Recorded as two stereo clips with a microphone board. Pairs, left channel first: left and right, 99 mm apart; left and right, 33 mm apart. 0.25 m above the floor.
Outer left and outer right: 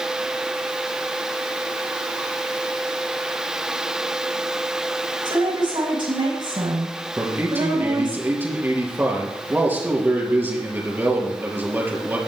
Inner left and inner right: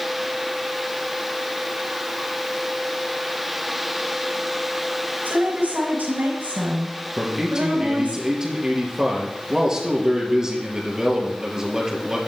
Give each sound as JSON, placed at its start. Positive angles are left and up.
{"t": 5.2, "sound": "a woman speaking", "side_deg": -65, "distance_m": 3.5}
{"t": 7.2, "sound": "a man speaking", "side_deg": -20, "distance_m": 4.5}